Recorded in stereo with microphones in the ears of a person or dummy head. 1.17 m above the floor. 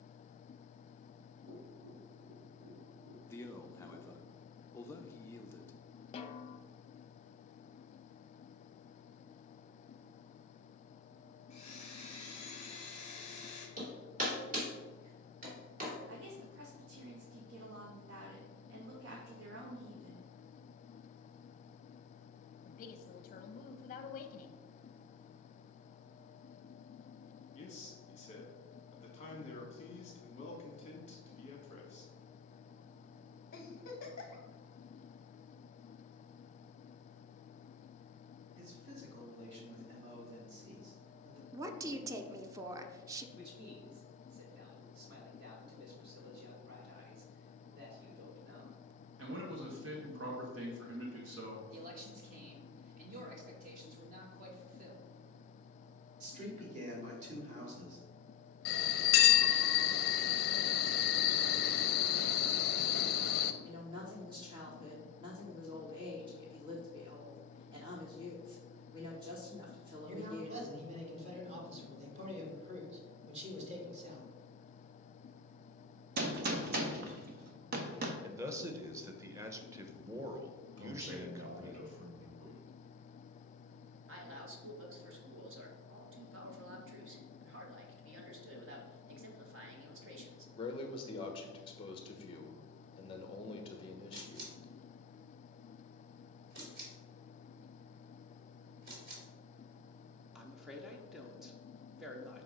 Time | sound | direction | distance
1.5 | tapping | 45° right (ahead or behind) | 3 m
3.3 | a man speaking | 15° left (ahead or behind) | 0.6 m
6.1 | a snare drum | 35° left (ahead or behind) | 0.6 m
11.5 | a blender | 35° left (ahead or behind) | 1.3 m
13.8 | hammering | 50° right (ahead or behind) | 2.5 m
16.1 | a woman speaking | 75° right (ahead or behind) | 1.0 m
22.6 | a woman speaking | 45° left (ahead or behind) | 0.5 m
27.6 | a man speaking | 35° left (ahead or behind) | 1.7 m
33.5 | a giggle | 45° left (ahead or behind) | 1.0 m
38.6 | a man speaking | 75° right (ahead or behind) | 2.5 m
41.5 | a woman speaking | 15° right (ahead or behind) | 0.6 m
43.4 | a man speaking | 60° right (ahead or behind) | 3 m
49.2 | a man speaking | 70° right (ahead or behind) | 1.2 m
51.7 | a man speaking | 50° right (ahead or behind) | 1.2 m
56.2 | a man speaking | 45° right (ahead or behind) | 2 m
58.6 | a bell | 50° left (ahead or behind) | 0.6 m
63.6 | a woman speaking | 20° right (ahead or behind) | 2 m
70.0 | a man speaking | 40° right (ahead or behind) | 1.8 m
76.2 | a gunshot | 50° right (ahead or behind) | 0.7 m
78.2 | a man speaking | 15° right (ahead or behind) | 0.8 m
80.8 | a man speaking | 70° right (ahead or behind) | 1.9 m
84.1 | a man speaking | 65° right (ahead or behind) | 1.5 m
90.6 | a man speaking | 25° left (ahead or behind) | 0.9 m
94.1 | a camera shutter | 60° right (ahead or behind) | 3 m
100.3 | a woman speaking | centre (ahead or behind) | 0.7 m